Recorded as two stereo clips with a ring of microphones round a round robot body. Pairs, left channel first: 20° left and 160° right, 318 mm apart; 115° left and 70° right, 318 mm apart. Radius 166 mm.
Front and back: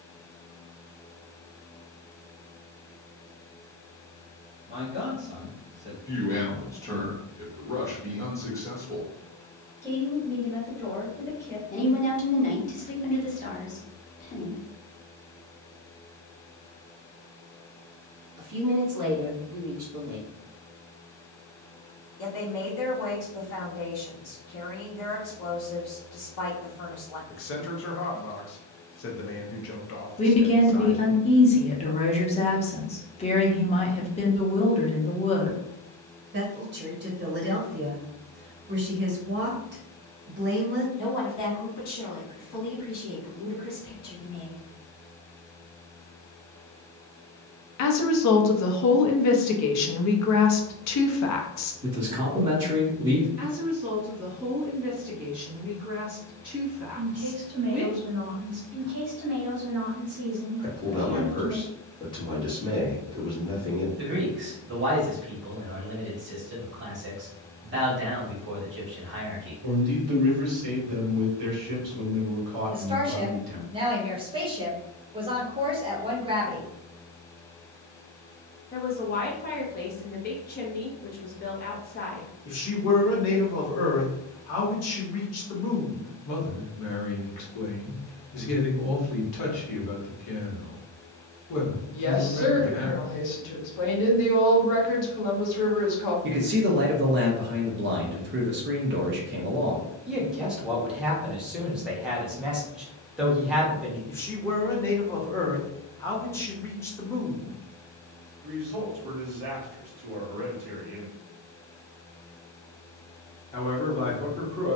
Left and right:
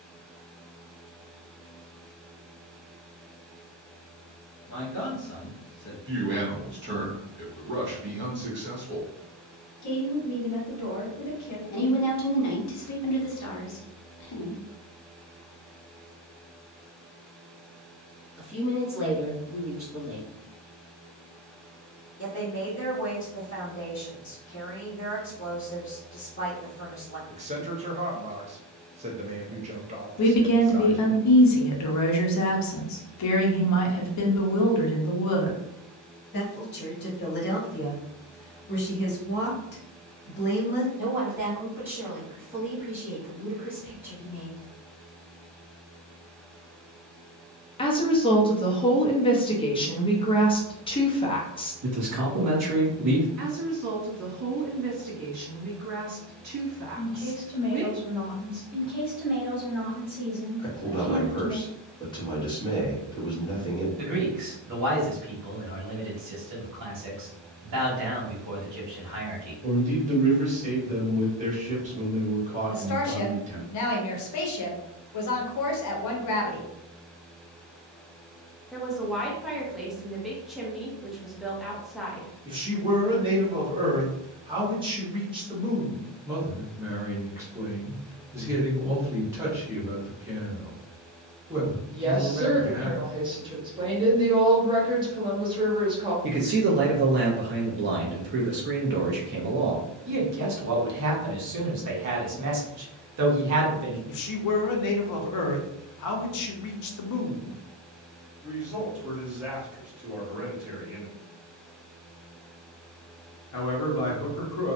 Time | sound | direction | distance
4.7 | a man speaking | 120° left | 1.1 m
6.1 | a man speaking | 50° right | 1.1 m
9.8 | a woman speaking | 105° left | 1.1 m
11.7 | a woman speaking | 85° left | 0.8 m
18.4 | a woman speaking | 155° right | 1.5 m
22.2 | a woman speaking | 50° left | 0.9 m
27.3 | a man speaking | 5° right | 0.6 m
30.2 | a woman speaking | 90° left | 0.7 m
36.3 | a woman speaking | 155° left | 0.8 m
41.0 | a woman speaking | 15° left | 1.5 m
47.8 | a woman speaking | 40° left | 0.6 m
51.8 | a man speaking | 85° right | 1.6 m
53.4 | a woman speaking | 85° right | 1.7 m
57.0 | a woman speaking | 135° right | 1.4 m
58.7 | a woman speaking | 150° right | 1.3 m
60.6 | a man speaking | 70° left | 1.1 m
64.0 | a man speaking | 105° right | 1.2 m
69.6 | a man speaking | 135° right | 1.1 m
72.7 | a woman speaking | 130° left | 0.7 m
78.7 | a woman speaking | 20° left | 0.7 m
82.5 | a man speaking | 5° left | 1.1 m
86.2 | a man speaking | 10° left | 1.0 m
91.9 | a woman speaking | 5° left | 0.9 m
96.2 | a man speaking | 115° right | 0.5 m
100.1 | a man speaking | 70° right | 0.9 m
104.1 | a man speaking | 105° left | 0.6 m
108.4 | a man speaking | 155° right | 1.0 m
113.5 | a man speaking | 90° left | 0.8 m